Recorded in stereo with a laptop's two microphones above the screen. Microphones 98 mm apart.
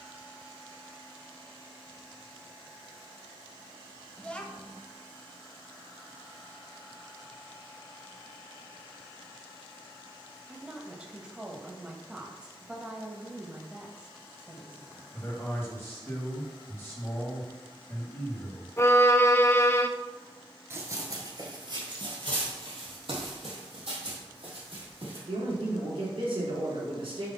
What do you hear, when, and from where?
4.2 s a child speaking: 10° left (ahead or behind), 0.6 m
10.5 s a woman speaking: 10° right (ahead or behind), 1.3 m
15.1 s a man speaking: 25° left (ahead or behind), 1.7 m
18.8 s a violin: 30° left (ahead or behind), 0.6 m
20.7 s running footsteps: 25° right (ahead or behind), 1.1 m; by 25.2 s 75° right (ahead or behind), 3.5 m
25.3 s a man speaking: 65° right (ahead or behind), 3 m